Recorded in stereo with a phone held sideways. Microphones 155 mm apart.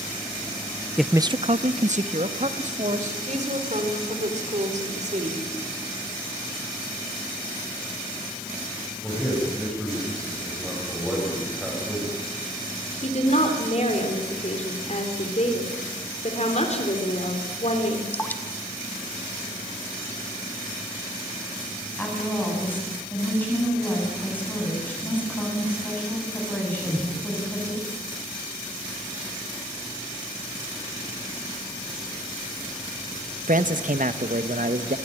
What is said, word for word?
If Mister Coakley can secure apartments for us, these will fund public schools in the city. Well, yes, Mister He did not marry on this occasion, as did David, but how much he was in love, one knew. After all, the enrichment of life by storage must come in special preparation for the purpose. Francis came afterward when I was dead.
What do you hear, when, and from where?
1.0 s a man speaking: centre (ahead or behind), 0.6 m; by 3.1 s 55° right (ahead or behind), 3 m
3.2 s a woman speaking: 55° right (ahead or behind), 4.5 m
9.0 s a man speaking: centre (ahead or behind), 7 m
13.0 s a woman speaking: 50° left (ahead or behind), 4 m
18.1 s dripping: 15° left (ahead or behind), 1.8 m
22.0 s a woman speaking: 15° left (ahead or behind), 10 m
26.8 s breathing: 5° left (ahead or behind), 6 m
33.5 s a man speaking: 60° right (ahead or behind), 1.3 m